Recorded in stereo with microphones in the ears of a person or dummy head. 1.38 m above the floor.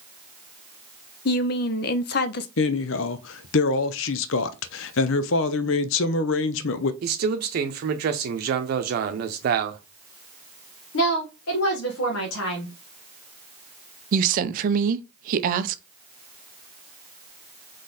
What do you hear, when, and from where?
1.2 s a woman speaking: 50° left (ahead or behind), 0.6 m
2.6 s a woman speaking: 70° left (ahead or behind), 0.6 m
7.0 s a man speaking: 60° right (ahead or behind), 0.7 m
10.9 s a woman speaking: 90° left, 1.2 m
14.1 s a woman speaking: 55° right (ahead or behind), 0.6 m